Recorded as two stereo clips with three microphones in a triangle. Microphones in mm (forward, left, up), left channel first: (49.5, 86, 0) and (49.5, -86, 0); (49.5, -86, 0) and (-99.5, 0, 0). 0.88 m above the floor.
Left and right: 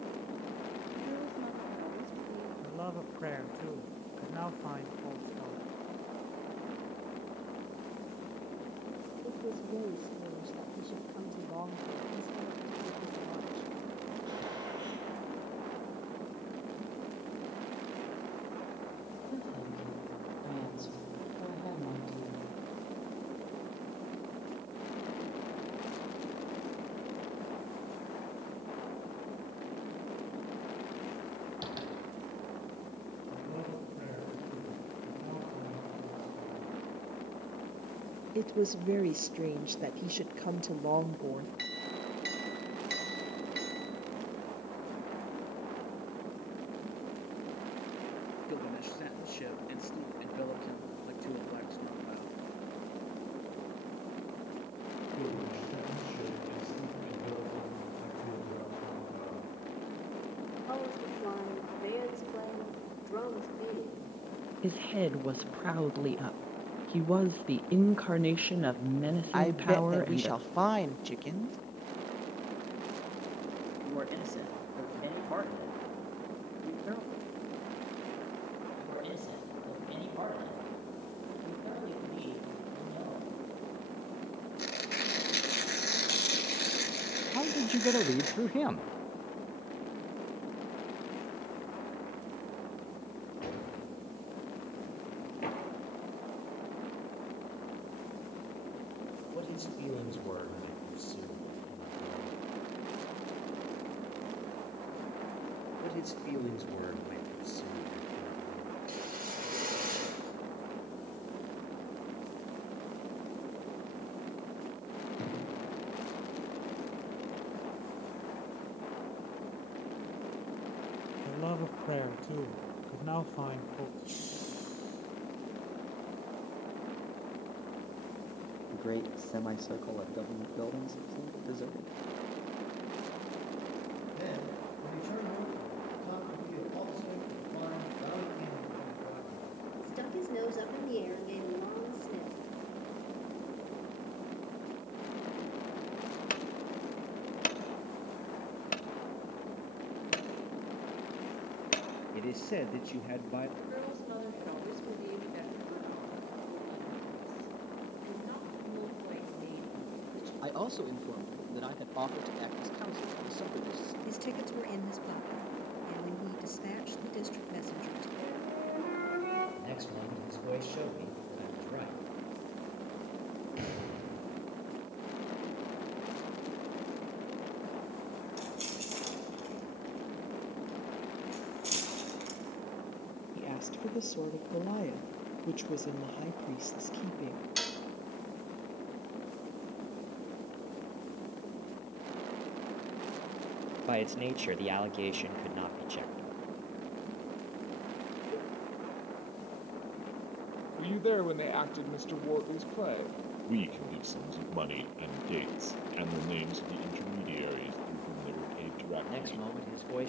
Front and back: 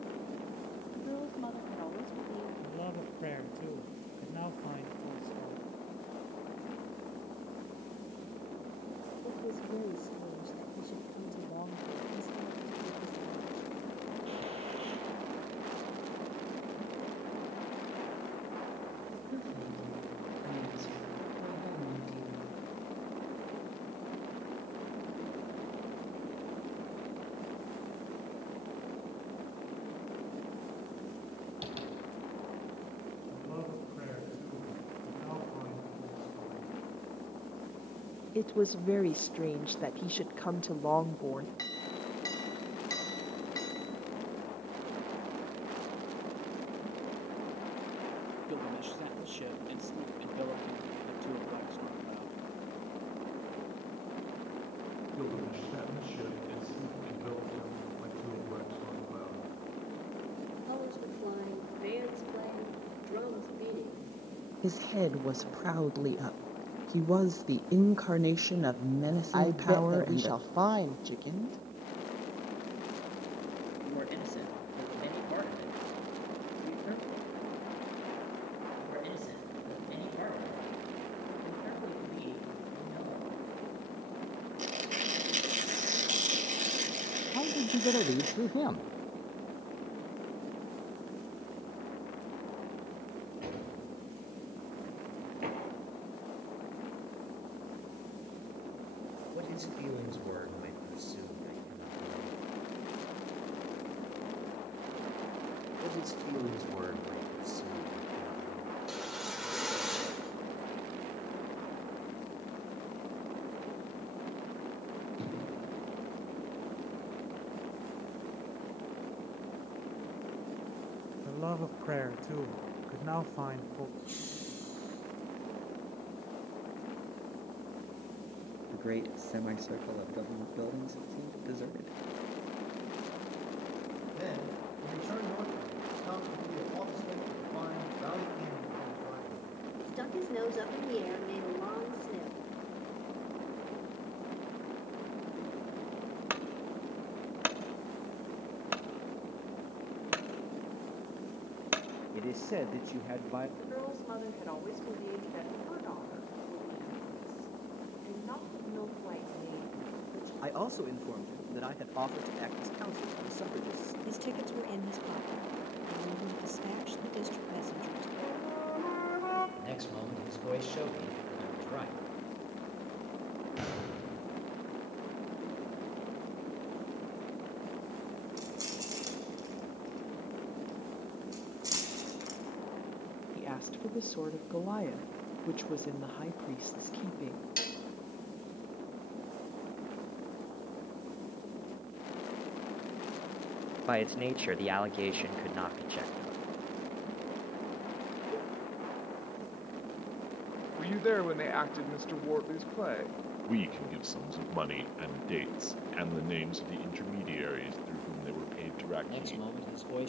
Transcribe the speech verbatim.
Truth must always prevail. The love of prayer, too, could now find a full stop. It was very strange that he should come to long for it instead of taking his watch. Nothing, I answered. Go ahead, my dear. It was very strange that he should come to Longbourn. Gilgamesh sat in the ship, and sleep enveloped him like two of black storm clouds. Gilgamesh sat in the ship, and sleep enveloped him like two of black storm clouds. Colors were flying, bands playing, drums beating. His head was proudly up. He was the incarnation of menacing I power. I bet that we shall find, chickens. You are innocent of any part of it. We thoroughly. You are innocent of any part of it. We thoroughly believe you know. How did you get a lead through him? What his feelings were the night pursued, I cannot know. What his feelings were the night pursued, I cannot know. The love of prayer, too, could now find full. The great semicircle of government buildings seemed deserted. Then, when they turned northward, Tom could feel all the strength of a fine, valiant animal he was riding. He stuck his nose up in the air and gave a long sniff. It is said that you had by... The girl's mother had always believed that her daughter would be empress, and not the milk-white maiden. Which I also informed him that I had offered to act as counsel for the suffragists. His tickets were in his pocket, and when he dispatched the district messengers... The next moment, his voice showed me that I was right. He asked for the sword of Goliath, which was in the high priest's keeping. By its nature, the allegation could not be checked up. Were you there when they acted Mister Wortley's play? We can give sums of money and dates, and the names of the intermediaries through whom they were paid directly. The next moment, his voice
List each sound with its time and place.
0.9 s a woman speaking: 90° right, 1.4 m
2.6 s a man speaking: 15° right, 0.9 m
9.2 s a woman speaking: 30° right, 0.9 m
14.2 s a gunshot: 155° right, 4 m
19.3 s a woman speaking: 150° left, 6.5 m
31.6 s tapping: 155° right, 3.5 m
33.3 s a man speaking: 120° right, 8 m
38.4 s a woman speaking: 110° right, 0.6 m
41.6 s a clink: 100° right, 2 m
48.5 s a man speaking: 105° left, 1.1 m
55.2 s a man speaking: 65° left, 8 m
60.7 s a woman speaking: 160° left, 3 m
64.6 s a woman speaking: 160° right, 0.6 m
69.3 s a woman speaking: straight behind, 0.5 m
73.8 s a man speaking: 15° right, 1.8 m
78.8 s a man speaking: 35° right, 8 m
84.6 s tearing paper: 105° left, 2.0 m
87.3 s a man speaking: 10° left, 0.6 m
93.4 s a drawer: 120° left, 5.5 m
99.3 s a man speaking: 145° left, 3.5 m
105.8 s a man speaking: 80° left, 2.5 m
108.8 s a whoosh: 125° right, 3.5 m
115.2 s an explosion: 95° left, 7 m
121.2 s a man speaking: 90° left, 0.6 m
124.0 s laughter: 50° left, 9.5 m
128.7 s a man speaking: 155° left, 1.0 m
134.1 s a man speaking: 60° left, 5.5 m
139.8 s a woman speaking: 55° left, 3 m
146.3 s a clunk: 75° left, 1.2 m
152.1 s a man speaking: 80° left, 0.7 m
153.6 s a woman speaking: 105° right, 4 m
160.4 s a man speaking: 140° right, 0.7 m
164.1 s a woman speaking: 105° left, 1.3 m
168.2 s a flute: 100° right, 1.7 m
169.6 s a man speaking: 115° right, 4.5 m
173.6 s an explosion: 120° right, 5.5 m
178.4 s keys jangling: 140° right, 4.5 m
183.3 s a woman speaking: 50° left, 1.1 m
187.6 s dishes clattering: straight ahead, 1.5 m
193.9 s a man speaking: 130° right, 0.6 m
198.3 s a cowbell: 55° left, 2 m
200.8 s a woman speaking: 50° left, 0.9 m
203.5 s a man speaking: 125° right, 0.8 m
209.0 s a man speaking: 10° left, 1.1 m